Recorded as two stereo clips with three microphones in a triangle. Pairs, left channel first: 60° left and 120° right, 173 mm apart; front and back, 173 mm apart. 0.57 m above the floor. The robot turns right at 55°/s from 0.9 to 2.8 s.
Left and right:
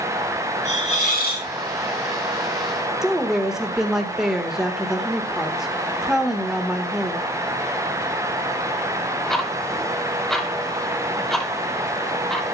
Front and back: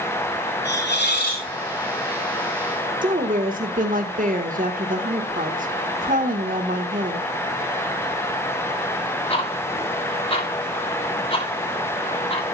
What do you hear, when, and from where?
0.7 s a hiss: 10° left, 4.5 m; by 1.5 s 40° left, 4.5 m
3.0 s a woman speaking: 155° left, 1.7 m
9.3 s ticking: 25° right, 1.5 m